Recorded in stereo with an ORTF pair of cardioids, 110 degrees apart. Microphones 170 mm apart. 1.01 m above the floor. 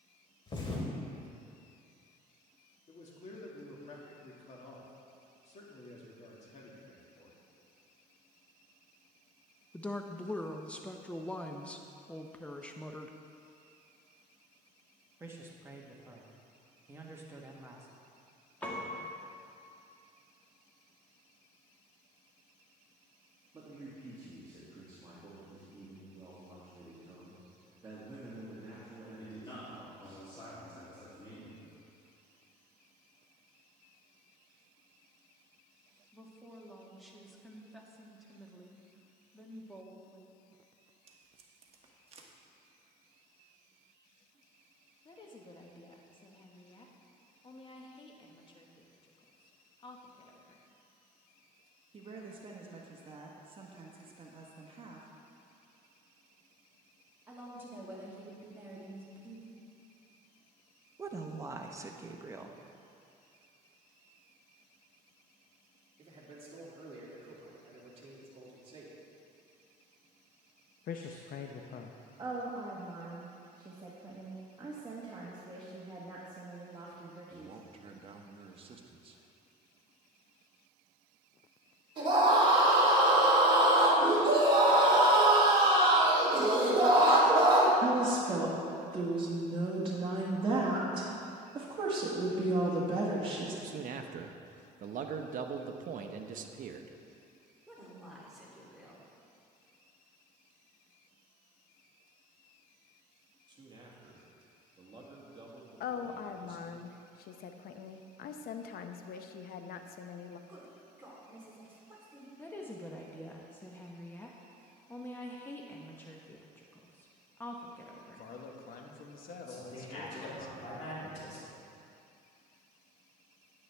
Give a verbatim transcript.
It was clear that we were practically cut off, certainly as regards heavy transport. The dark blur on the spectral lines, old Parrish muttered. Gracious prayed with her. He understood at last. Let me repeat to you, said Prince Michael in his even, well-modulated tone, that women with a natural and did not know on silence had such meaning. Before long, she is confessing timidly, then boldly. That is a good idea, said Henriette. Only I hate immature theatricals. I'll get it over. He rarely spent as much as that. Sometimes he spent less than half. I long to know whether he would be married in his opinion. What a lie, said Gabriel. If it had been stolen earlier, I would have retained its golden snake. Gracious prayed with her. Oh, Armand, she said plainly. I sometimes wish you had not so many lofty virtues. You won't turn down your assistance. There was no denying that. Of course it would be all the better, she said. Soon after, the lugger doubled the point and disappeared. What a lie, said Gabriel. Soon after, the lugger doubled the Oh, Armand, she said quaintly. I sometimes wish you had not so many luggers. That is a good idea, said Henriette. Only I hate immature theatricals. I'll think it over. Varla climbed from the saddle and stood magnetism.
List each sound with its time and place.
0.5 s a thud: 30° left, 1.7 m
2.9 s a man speaking: 40° left, 2.0 m
9.7 s a woman speaking: 5° left, 0.5 m
15.2 s a man speaking: 15° right, 1.2 m
18.6 s a piano: 10° left, 1.7 m
23.5 s a man speaking: 20° right, 2 m
29.2 s a man speaking: 25° left, 2.5 m
36.1 s a woman speaking: straight ahead, 1.5 m
41.1 s tape being pulled: 35° right, 1.2 m
45.0 s a woman speaking: 30° left, 1.4 m
51.9 s a woman speaking: 30° right, 1.1 m
57.3 s a woman speaking: 10° right, 2.5 m
61.0 s a woman speaking: 20° right, 0.9 m
66.0 s a man speaking: 35° right, 2.5 m
70.9 s a man speaking: 55° left, 0.7 m
72.2 s a woman speaking: 25° right, 1.2 m
77.3 s a man speaking: 35° right, 1.1 m
82.0 s a scream: 30° right, 3.5 m
87.8 s a woman speaking: 30° right, 1.7 m
93.6 s a man speaking: 55° right, 0.8 m
97.7 s a woman speaking: straight ahead, 2.5 m
103.5 s a man speaking: 30° right, 1.8 m
105.8 s a woman speaking: 65° left, 0.7 m
110.5 s a woman speaking: 15° right, 3 m
112.4 s a woman speaking: 10° left, 0.9 m
118.1 s a man speaking: 60° left, 1.2 m
119.5 s a man speaking: 40° left, 3 m